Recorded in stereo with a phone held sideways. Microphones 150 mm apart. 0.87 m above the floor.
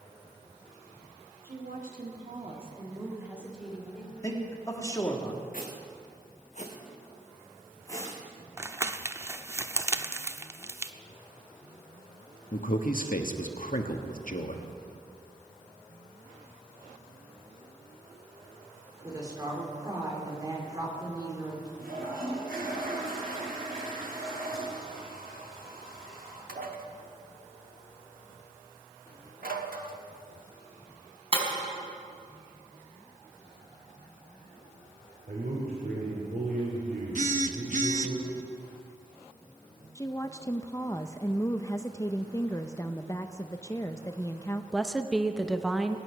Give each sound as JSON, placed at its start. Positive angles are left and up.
{"t": 1.4, "sound": "a woman speaking", "side_deg": -75, "distance_m": 3.0}
{"t": 4.2, "sound": "a man speaking", "side_deg": 25, "distance_m": 2.0}
{"t": 5.5, "sound": "footsteps", "side_deg": 70, "distance_m": 3.5}
{"t": 8.6, "sound": "crumpling", "side_deg": -20, "distance_m": 0.6}
{"t": 12.5, "sound": "a man speaking", "side_deg": 65, "distance_m": 1.3}
{"t": 19.0, "sound": "a woman speaking", "side_deg": -25, "distance_m": 3.0}
{"t": 21.8, "sound": "a toilet flushing", "side_deg": -80, "distance_m": 6.5}
{"t": 26.5, "sound": "dishes clattering", "side_deg": -80, "distance_m": 1.3}
{"t": 31.3, "sound": "breaking glass", "side_deg": -40, "distance_m": 4.0}
{"t": 35.3, "sound": "a man speaking", "side_deg": -80, "distance_m": 3.0}
{"t": 37.1, "sound": "a phone buzzing", "side_deg": -60, "distance_m": 0.8}
{"t": 40.0, "sound": "a woman speaking", "side_deg": 20, "distance_m": 0.5}
{"t": 44.7, "sound": "a woman speaking", "side_deg": 0, "distance_m": 0.7}